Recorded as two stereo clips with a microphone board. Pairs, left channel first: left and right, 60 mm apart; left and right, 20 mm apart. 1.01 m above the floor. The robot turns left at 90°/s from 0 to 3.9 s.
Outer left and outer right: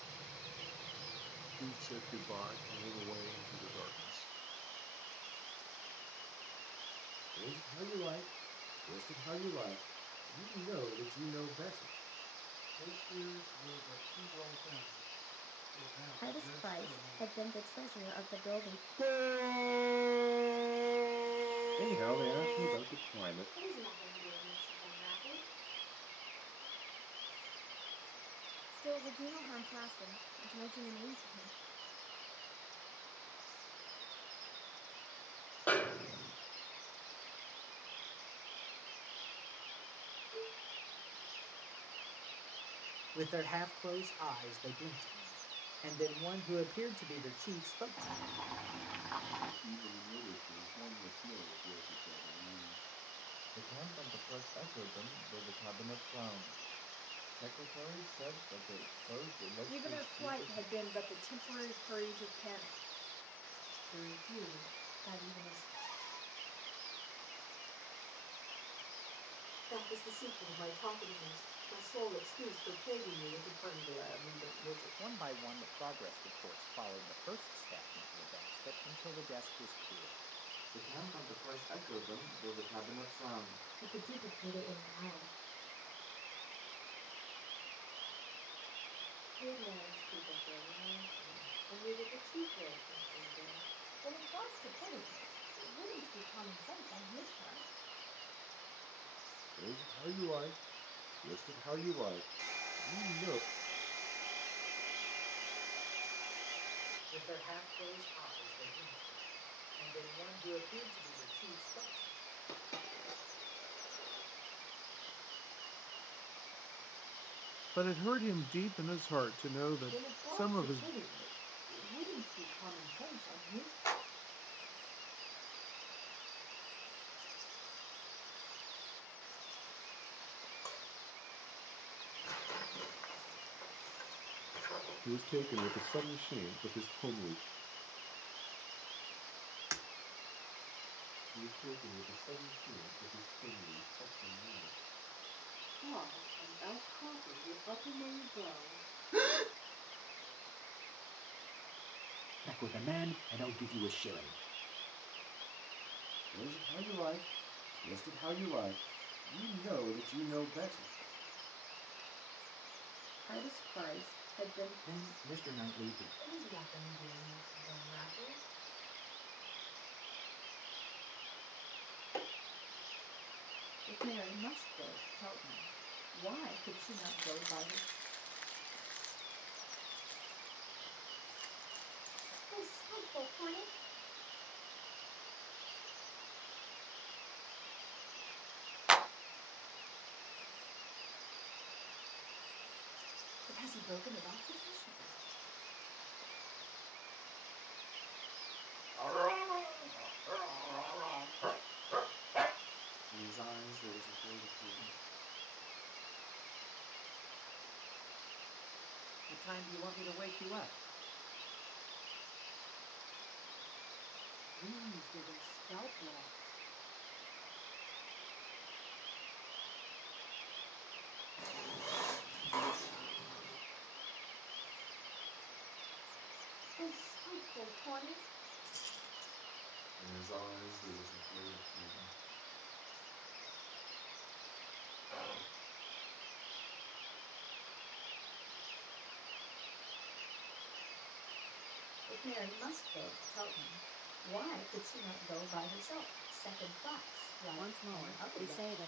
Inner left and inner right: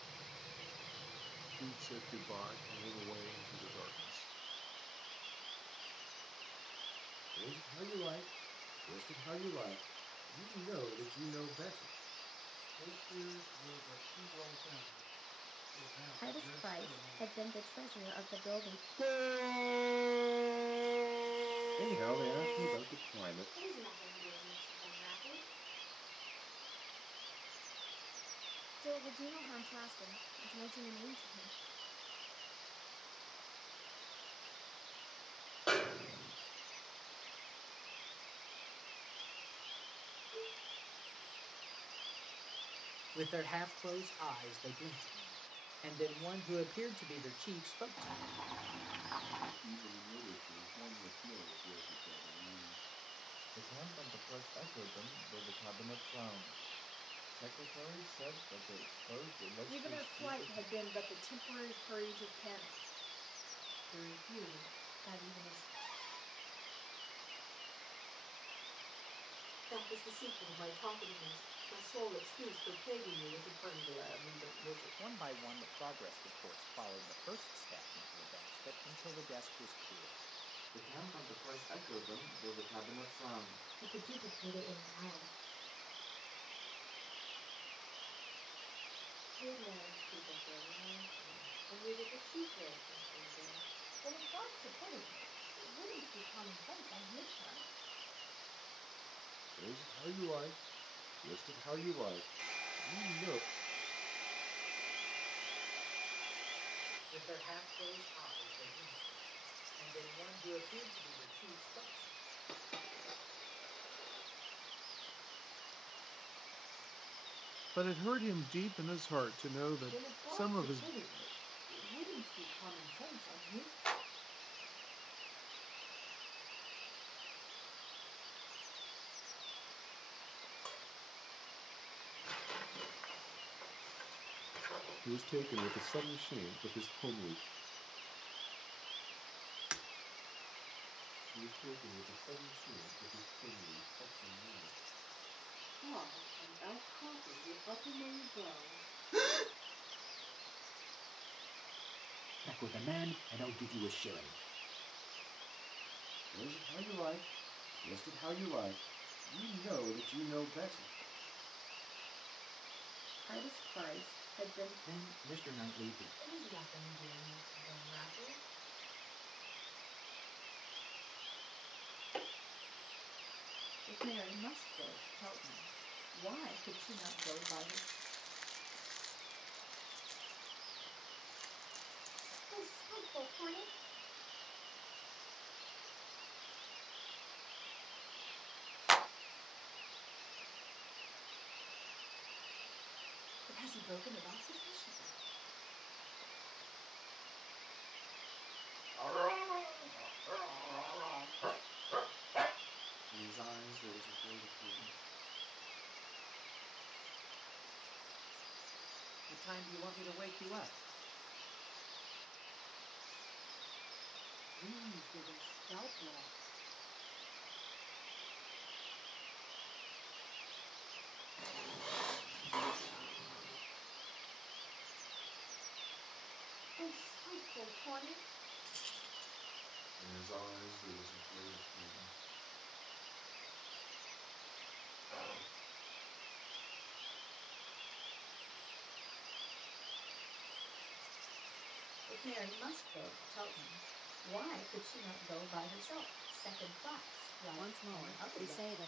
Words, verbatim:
He said goodbye and went away into the darkness. Twist it how you like, twist it how you like. You know that you know better. Shakespeare was a two-row family. Titus Price had been the treasurer of the building. Anyhow, they asked me about the climate. There's nothing good makes a home rapid. Still, it would do no harm to ask him, and to mention the name to him. With their half-closed eyes, they blinked at me, and then one who appeared to be their chief spoke to me. Even the novices almost know what the others are around. The camp and the place echoed them, though the cabinet frowned. Secretaries said that they exposed the legislature. Even our flight had been but the temporary purge of panic. Very few got even as... That was the secret of my talkativeness. My sole excuse for plaguing you with a I'm glad we don't live with. One by one, the progress reports followed the first staff into the basket until the desk was clear. The camp and the press echoed them, though the cabinet frowned. I could duplicate it in an hour. We've managed people for a long time, and we did the cheap way since those days. When it got to politics, it wouldn't be common sense on his part. Phrase it how you like, twist it how you like. You know. With their half-closed eyes, they blinked at me, and then one who appeared to be their chief spoke to me. But it hurt him deep in his heart to know that some of his... politics, it wouldn't be common sense on his part. He was taken with a sudden shame of his homely... He was taken with a sudden shame of his homely, custom manners. Fog and elf copper were up among the brows. Back with a man, and I'll give you a shilling. Phrase it how you like, twist it how you like. You know that you know better. Titus Price had been... Then Mister Knightley be... There's nothing dear makes a home rapid. If Mary must go to Cheltenham, why could she not go by her... Oh, spiteful hornet! But has he broken it off sufficiently? In his eyes there was a great appeal. What time do you want me to wake you up? Dreams were their scalp locks. Oh, spiteful hornet! In his eyes there was a great appeal. If Mary must go to Cheltenham, why could she not go by herself, second class, like once more, they say that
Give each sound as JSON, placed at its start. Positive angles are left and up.
{"t": 1.6, "sound": "a man speaking", "azimuth_deg": 35, "distance_m": 0.6}
{"t": 7.4, "sound": "a man speaking", "side_deg": -80, "distance_m": 3.0}
{"t": 12.8, "sound": "a man speaking", "side_deg": 85, "distance_m": 4.0}
{"t": 16.2, "sound": "a woman speaking", "side_deg": 60, "distance_m": 1.1}
{"t": 19.0, "sound": "a shout", "side_deg": -40, "distance_m": 0.6}
{"t": 21.8, "sound": "a man speaking", "side_deg": 15, "distance_m": 0.9}
{"t": 23.6, "sound": "a woman speaking", "side_deg": 80, "distance_m": 5.0}
{"t": 28.8, "sound": "a woman speaking", "side_deg": -20, "distance_m": 1.6}
{"t": 35.7, "sound": "a snare drum", "side_deg": 30, "distance_m": 0.5}
{"t": 40.3, "sound": "a cowbell", "side_deg": 70, "distance_m": 4.0}
{"t": 43.1, "sound": "a man speaking", "side_deg": -55, "distance_m": 1.3}
{"t": 48.0, "sound": "boiling", "side_deg": 0, "distance_m": 2.0}
{"t": 49.6, "sound": "a man speaking", "side_deg": 75, "distance_m": 1.8}
{"t": 53.5, "sound": "a man speaking", "side_deg": -35, "distance_m": 1.1}
{"t": 59.7, "sound": "a woman speaking", "side_deg": 15, "distance_m": 2.0}
{"t": 63.9, "sound": "a woman speaking", "side_deg": 75, "distance_m": 4.5}
{"t": 65.7, "sound": "a cupboard door", "side_deg": 60, "distance_m": 4.0}
{"t": 69.7, "sound": "a woman speaking", "side_deg": 80, "distance_m": 4.5}
{"t": 73.6, "sound": "a woman speaking", "side_deg": 60, "distance_m": 2.0}
{"t": 75.0, "sound": "a man speaking", "side_deg": -35, "distance_m": 0.7}
{"t": 80.7, "sound": "a man speaking", "side_deg": -65, "distance_m": 3.0}
{"t": 83.8, "sound": "a woman speaking", "side_deg": 65, "distance_m": 4.0}
{"t": 89.4, "sound": "a woman speaking", "side_deg": 70, "distance_m": 4.5}
{"t": 94.0, "sound": "a woman speaking", "side_deg": 75, "distance_m": 5.0}
{"t": 99.6, "sound": "a man speaking", "side_deg": -45, "distance_m": 1.3}
{"t": 102.4, "sound": "a hair dryer", "side_deg": -60, "distance_m": 1.0}
{"t": 107.1, "sound": "a man speaking", "side_deg": 75, "distance_m": 5.0}
{"t": 112.5, "sound": "a dropped coin", "side_deg": 85, "distance_m": 5.0}
{"t": 117.8, "sound": "a man speaking", "side_deg": 35, "distance_m": 0.5}
{"t": 119.9, "sound": "a woman speaking", "side_deg": -70, "distance_m": 1.7}
{"t": 123.8, "sound": "a clap", "side_deg": 75, "distance_m": 3.0}
{"t": 130.7, "sound": "dishes clattering", "side_deg": 75, "distance_m": 1.4}
{"t": 132.0, "sound": "tearing paper", "side_deg": 70, "distance_m": 1.4}
{"t": 135.1, "sound": "a man speaking", "side_deg": -25, "distance_m": 1.1}
{"t": 139.7, "sound": "breaking glass", "side_deg": -75, "distance_m": 1.6}
{"t": 141.3, "sound": "a man speaking", "side_deg": 75, "distance_m": 4.5}
{"t": 145.8, "sound": "a woman speaking", "side_deg": 25, "distance_m": 2.5}
{"t": 149.1, "sound": "a gasp", "side_deg": -25, "distance_m": 0.8}
{"t": 152.4, "sound": "a man speaking", "side_deg": -15, "distance_m": 0.8}
{"t": 156.3, "sound": "a man speaking", "side_deg": -70, "distance_m": 2.0}
{"t": 163.3, "sound": "a woman speaking", "side_deg": 75, "distance_m": 2.5}
{"t": 164.8, "sound": "a man speaking", "side_deg": -80, "distance_m": 2.5}
{"t": 166.2, "sound": "a woman speaking", "side_deg": 80, "distance_m": 5.0}
{"t": 172.1, "sound": "chopping", "side_deg": 80, "distance_m": 5.0}
{"t": 173.9, "sound": "a woman speaking", "side_deg": 50, "distance_m": 1.8}
{"t": 176.8, "sound": "crumpling", "side_deg": 30, "distance_m": 0.7}
{"t": 182.5, "sound": "a woman speaking", "side_deg": 70, "distance_m": 4.0}
{"t": 188.9, "sound": "a clap", "side_deg": -15, "distance_m": 0.5}
{"t": 193.5, "sound": "a woman speaking", "side_deg": -60, "distance_m": 3.0}
{"t": 199.0, "sound": "a dog barking", "side_deg": -10, "distance_m": 1.7}
{"t": 203.1, "sound": "a man speaking", "side_deg": 80, "distance_m": 2.5}
{"t": 209.3, "sound": "a man speaking", "side_deg": 30, "distance_m": 1.5}
{"t": 214.6, "sound": "a woman speaking", "side_deg": 65, "distance_m": 1.5}
{"t": 221.4, "sound": "a squeak", "side_deg": 60, "distance_m": 2.0}
{"t": 226.8, "sound": "a woman speaking", "side_deg": 80, "distance_m": 4.5}
{"t": 228.7, "sound": "a rattle", "side_deg": 75, "distance_m": 3.0}
{"t": 230.0, "sound": "a man speaking", "side_deg": 80, "distance_m": 4.5}
{"t": 235.1, "sound": "whispering", "side_deg": 5, "distance_m": 1.1}
{"t": 242.1, "sound": "a woman speaking", "side_deg": 70, "distance_m": 3.5}
{"t": 247.6, "sound": "a woman speaking", "side_deg": -25, "distance_m": 0.9}